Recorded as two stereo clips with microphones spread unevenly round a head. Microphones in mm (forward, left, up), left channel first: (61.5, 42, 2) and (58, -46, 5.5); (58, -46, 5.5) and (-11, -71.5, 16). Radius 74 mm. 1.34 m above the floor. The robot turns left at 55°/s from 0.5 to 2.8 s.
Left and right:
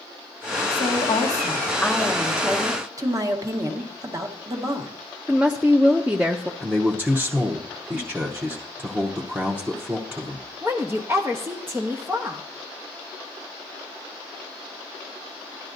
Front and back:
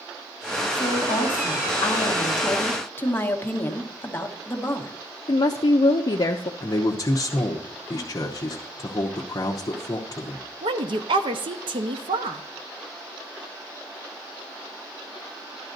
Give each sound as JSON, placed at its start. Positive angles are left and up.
{"t": 0.7, "sound": "a woman speaking", "azimuth_deg": 75, "distance_m": 1.3}
{"t": 5.3, "sound": "a woman speaking", "azimuth_deg": -15, "distance_m": 0.6}
{"t": 6.6, "sound": "a man speaking", "azimuth_deg": -20, "distance_m": 0.9}
{"t": 10.6, "sound": "a woman speaking", "azimuth_deg": -165, "distance_m": 0.8}